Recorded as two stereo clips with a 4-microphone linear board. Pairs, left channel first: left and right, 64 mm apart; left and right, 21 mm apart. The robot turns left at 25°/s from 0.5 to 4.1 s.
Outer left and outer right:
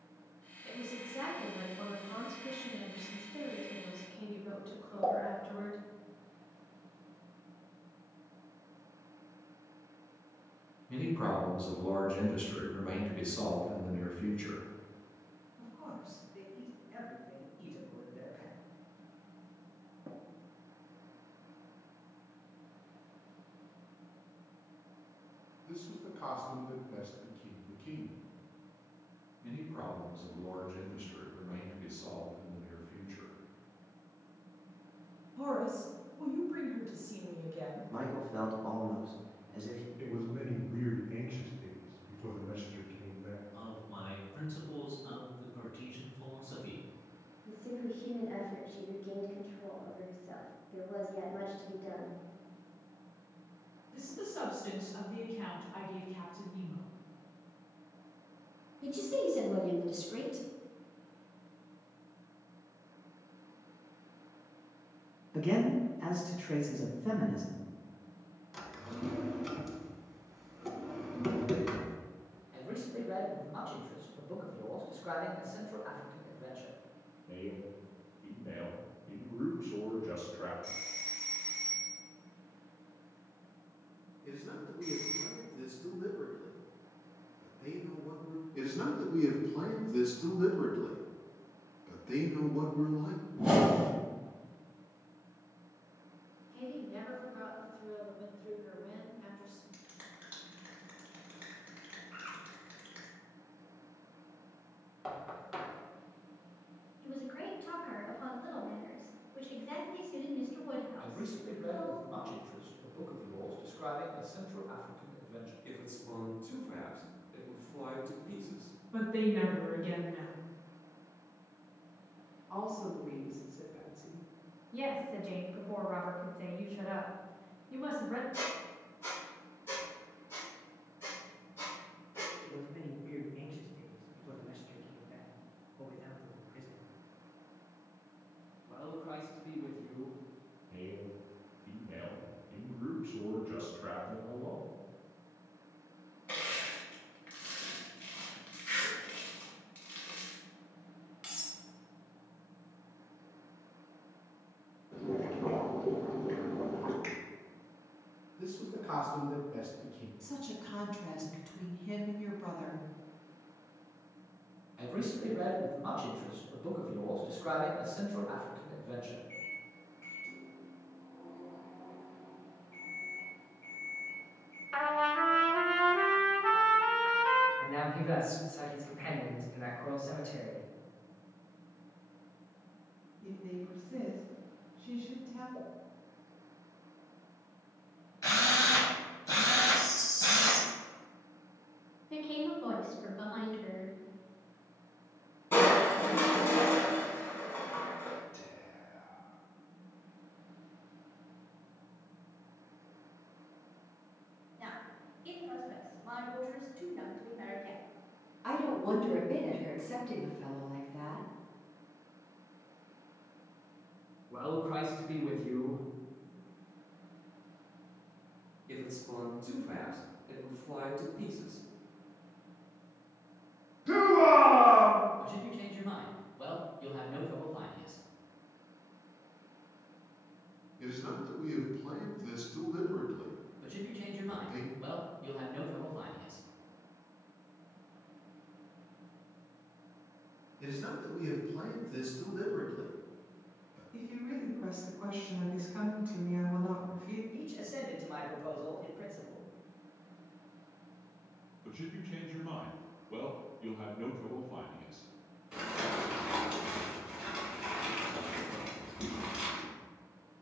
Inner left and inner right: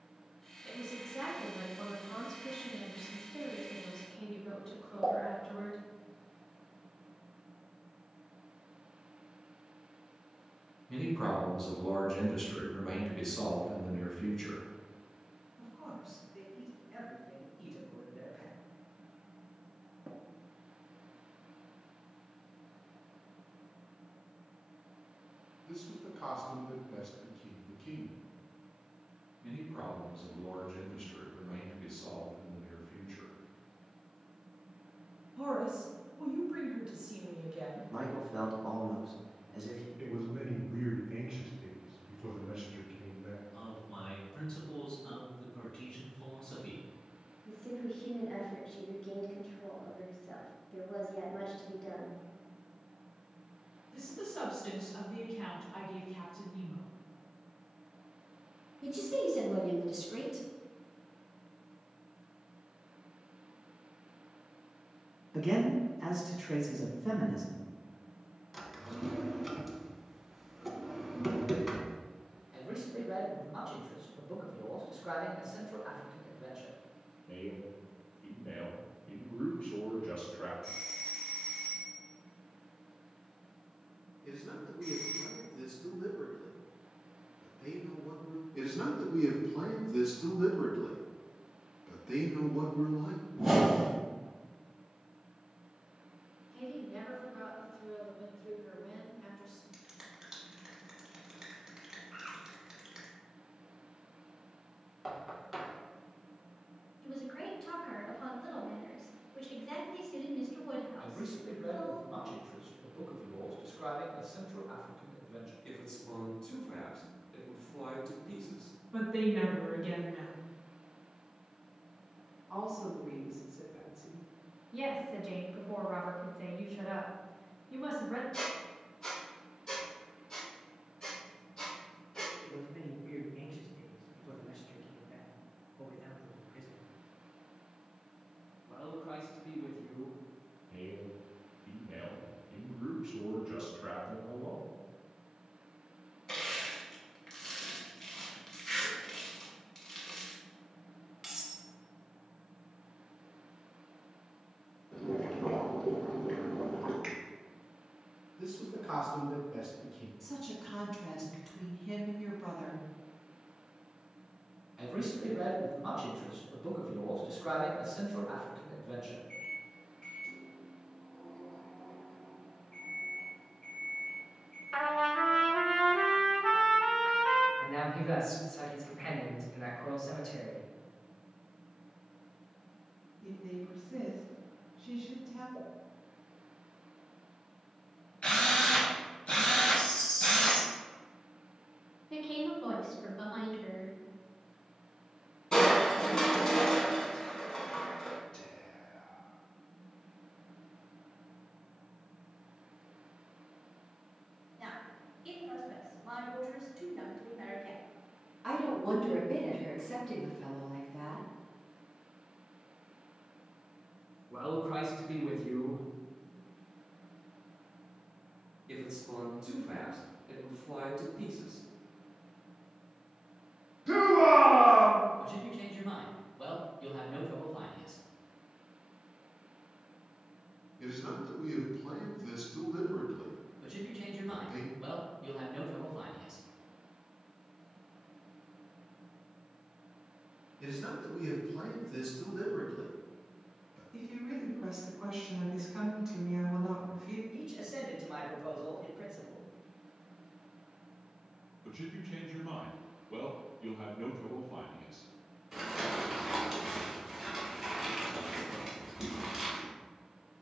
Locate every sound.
0.6 s a woman speaking: 15° left (ahead or behind), 1.4 m
5.0 s a pop: 20° right (ahead or behind), 1.3 m
10.9 s a man speaking: 15° left (ahead or behind), 1.1 m
15.6 s a man speaking: 15° right (ahead or behind), 1.8 m
20.1 s tapping: 60° right (ahead or behind), 0.6 m
25.7 s a man speaking: 20° left (ahead or behind), 1.1 m
29.4 s a man speaking: 30° left (ahead or behind), 1.8 m
35.4 s a woman speaking: 45° right (ahead or behind), 1.4 m
37.9 s a man speaking: 15° right (ahead or behind), 1.1 m
40.0 s a man speaking: 35° right (ahead or behind), 1.6 m
43.5 s a man speaking: 35° left (ahead or behind), 1.3 m
47.5 s a woman speaking: 35° left (ahead or behind), 1.4 m
53.9 s a woman speaking: 20° left (ahead or behind), 1.7 m
58.8 s a woman speaking: 10° right (ahead or behind), 1.6 m
65.3 s a man speaking: 20° right (ahead or behind), 1.1 m
68.5 s a drawer: centre (ahead or behind), 0.5 m
72.5 s a man speaking: 20° right (ahead or behind), 1.2 m
77.3 s a man speaking: 50° left (ahead or behind), 1.6 m
80.6 s a doorbell: 5° right (ahead or behind), 1.4 m
84.2 s a man speaking: 30° left (ahead or behind), 1.4 m
88.5 s a man speaking: centre (ahead or behind), 1.3 m
93.4 s a whoosh: 15° right (ahead or behind), 1.3 m
96.5 s a woman speaking: 15° left (ahead or behind), 1.8 m
99.7 s a finger snap: 25° right (ahead or behind), 0.9 m
102.1 s a bird: 20° left (ahead or behind), 1.5 m
105.0 s knocking: 10° right (ahead or behind), 0.8 m
107.0 s a woman speaking: 20° left (ahead or behind), 1.1 m
111.0 s a man speaking: 15° right (ahead or behind), 1.5 m
115.6 s a man speaking: 30° left (ahead or behind), 1.2 m
118.9 s a woman speaking: 30° right (ahead or behind), 1.6 m
122.5 s a woman speaking: 10° right (ahead or behind), 1.7 m
124.7 s a woman speaking: 20° right (ahead or behind), 1.3 m
128.3 s a squeak: 40° left (ahead or behind), 1.8 m
132.4 s a man speaking: 15° left (ahead or behind), 1.8 m
138.7 s a man speaking: 40° left (ahead or behind), 2.0 m
140.7 s a man speaking: 35° right (ahead or behind), 1.3 m
146.3 s crushing: 25° left (ahead or behind), 1.0 m
151.2 s cutlery clinking: 15° right (ahead or behind), 0.7 m
154.9 s boiling: 40° left (ahead or behind), 1.6 m
157.0 s a finger snap: 40° right (ahead or behind), 1.1 m
158.4 s a man speaking: 25° right (ahead or behind), 1.6 m
160.2 s a woman speaking: 10° left (ahead or behind), 1.2 m
164.8 s a man speaking: 15° right (ahead or behind), 1.9 m
169.3 s a microwave: 45° left (ahead or behind), 1.1 m
174.7 s a trumpet: 10° right (ahead or behind), 0.5 m
177.6 s a man speaking: 20° left (ahead or behind), 1.2 m
183.2 s a woman speaking: 20° right (ahead or behind), 1.8 m
185.5 s a pop: 15° left (ahead or behind), 1.3 m
188.2 s a drill: 65° left (ahead or behind), 1.8 m
189.7 s a rattle: 70° left (ahead or behind), 1.4 m
192.1 s a woman speaking: 20° left (ahead or behind), 1.1 m
195.5 s crushing: 35° left (ahead or behind), 0.6 m
198.3 s whispering: 40° left (ahead or behind), 1.5 m
204.6 s a woman speaking: 30° right (ahead or behind), 1.1 m
208.4 s a woman speaking: 5° left (ahead or behind), 1.9 m
214.3 s a man speaking: 15° right (ahead or behind), 1.0 m
218.7 s a man speaking: 30° right (ahead or behind), 1.1 m
223.9 s a shout: 10° right (ahead or behind), 1.8 m
225.2 s a man speaking: 20° left (ahead or behind), 1.2 m
230.8 s a man speaking: 10° right (ahead or behind), 1.1 m
233.6 s a man speaking: 30° right (ahead or behind), 1.1 m
240.6 s a man speaking: 10° left (ahead or behind), 1.9 m
243.9 s a woman speaking: 25° right (ahead or behind), 1.3 m
247.3 s a man speaking: 35° right (ahead or behind), 1.3 m
251.6 s a man speaking: 10° right (ahead or behind), 1.2 m
255.5 s crumpling: 10° right (ahead or behind), 1.6 m